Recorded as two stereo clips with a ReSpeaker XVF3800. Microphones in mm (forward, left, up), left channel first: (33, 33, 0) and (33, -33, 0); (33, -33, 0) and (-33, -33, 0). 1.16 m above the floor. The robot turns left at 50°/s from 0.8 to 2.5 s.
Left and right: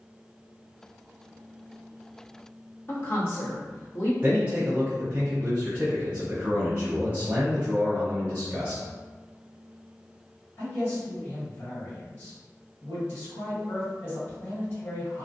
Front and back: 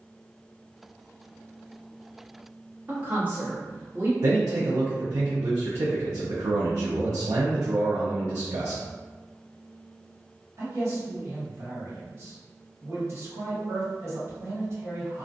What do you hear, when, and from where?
2.9 s a woman speaking: 130° left, 1.1 m
4.2 s a man speaking: 155° right, 0.5 m
10.6 s a man speaking: 135° left, 1.4 m